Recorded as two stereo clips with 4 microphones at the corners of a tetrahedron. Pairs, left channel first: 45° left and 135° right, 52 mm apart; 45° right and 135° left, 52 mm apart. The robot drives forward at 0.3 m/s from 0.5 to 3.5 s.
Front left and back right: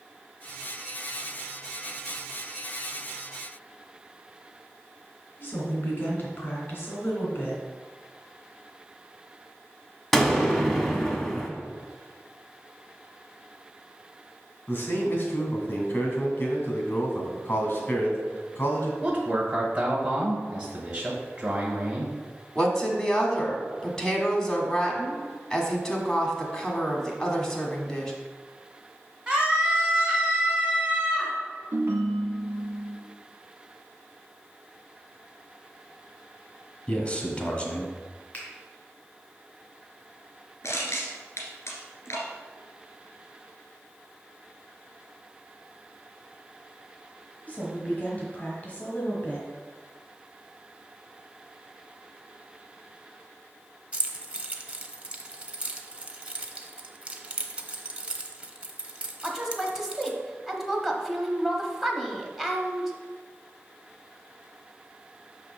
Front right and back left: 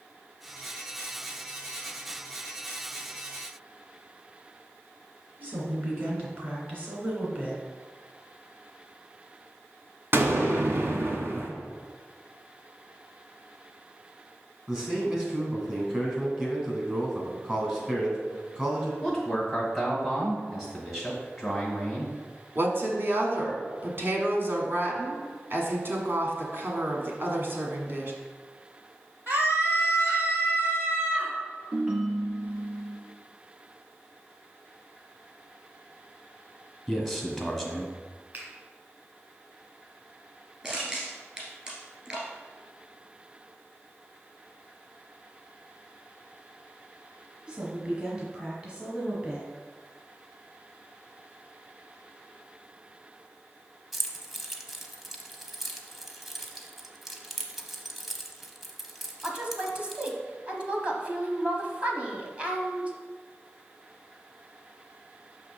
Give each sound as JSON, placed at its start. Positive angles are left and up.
{"t": 5.4, "sound": "a woman speaking", "azimuth_deg": 90, "distance_m": 2.5}
{"t": 10.1, "sound": "an explosion", "azimuth_deg": 130, "distance_m": 1.2}
{"t": 14.7, "sound": "a man speaking", "azimuth_deg": 75, "distance_m": 2.0}
{"t": 19.0, "sound": "a man speaking", "azimuth_deg": -145, "distance_m": 1.3}
{"t": 22.6, "sound": "a woman speaking", "azimuth_deg": 120, "distance_m": 1.4}
{"t": 29.3, "sound": "a scream", "azimuth_deg": 160, "distance_m": 2.5}
{"t": 31.7, "sound": "a ringtone", "azimuth_deg": -155, "distance_m": 1.1}
{"t": 36.9, "sound": "a man speaking", "azimuth_deg": 45, "distance_m": 1.1}
{"t": 38.3, "sound": "a finger snap", "azimuth_deg": 100, "distance_m": 2.0}
{"t": 40.6, "sound": "crushing", "azimuth_deg": 65, "distance_m": 2.0}
{"t": 47.5, "sound": "a woman speaking", "azimuth_deg": 75, "distance_m": 1.3}
{"t": 53.9, "sound": "keys jangling", "azimuth_deg": -135, "distance_m": 0.8}
{"t": 59.2, "sound": "a woman speaking", "azimuth_deg": 150, "distance_m": 1.0}